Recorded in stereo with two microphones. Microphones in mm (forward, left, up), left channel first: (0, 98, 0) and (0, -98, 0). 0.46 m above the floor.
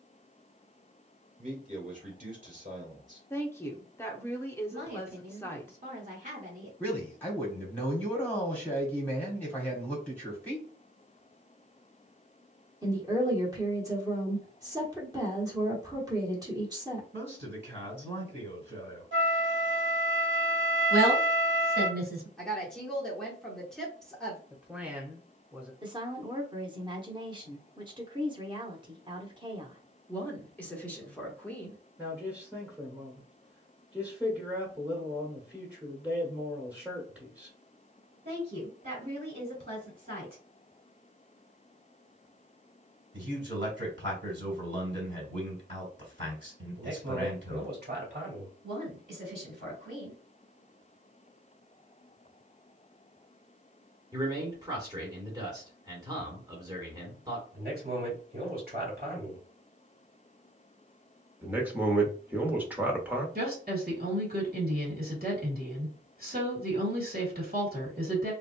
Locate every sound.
1.4 s a man speaking: 40° right (ahead or behind), 1.8 m
3.3 s a woman speaking: 15° left (ahead or behind), 0.7 m
4.7 s a woman speaking: 40° right (ahead or behind), 1.0 m
6.8 s a man speaking: 10° left (ahead or behind), 1.1 m
12.8 s a woman speaking: 20° right (ahead or behind), 1.2 m
17.1 s a man speaking: 65° right (ahead or behind), 1.8 m
19.1 s a flute: 70° right (ahead or behind), 0.6 m
20.9 s a woman speaking: 45° right (ahead or behind), 1.6 m
22.4 s a woman speaking: 5° left (ahead or behind), 1.0 m
24.5 s a man speaking: 5° right (ahead or behind), 1.0 m
25.8 s a woman speaking: 25° right (ahead or behind), 0.8 m
30.1 s a woman speaking: 10° left (ahead or behind), 1.0 m
32.0 s a man speaking: 5° right (ahead or behind), 1.3 m
38.2 s a woman speaking: 40° right (ahead or behind), 1.8 m
43.1 s a man speaking: 60° right (ahead or behind), 1.9 m
46.7 s a man speaking: 50° right (ahead or behind), 1.9 m
48.6 s a woman speaking: 55° right (ahead or behind), 2 m
54.1 s a man speaking: 20° right (ahead or behind), 1.8 m
57.5 s a man speaking: 50° right (ahead or behind), 1.9 m
61.4 s a man speaking: 10° right (ahead or behind), 0.9 m
63.4 s a woman speaking: 50° right (ahead or behind), 1.7 m